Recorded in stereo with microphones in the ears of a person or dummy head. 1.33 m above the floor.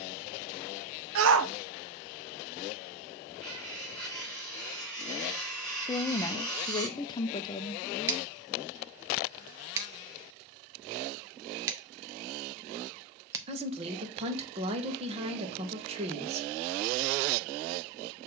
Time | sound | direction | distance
1.1 | a shout | 75° right (ahead or behind) | 0.8 m
3.4 | cutlery clinking | 5° left (ahead or behind) | 2.5 m
5.9 | a woman speaking | 25° left (ahead or behind) | 0.5 m
8.1 | scissors | 20° right (ahead or behind) | 0.9 m
13.5 | a woman speaking | 35° right (ahead or behind) | 1.5 m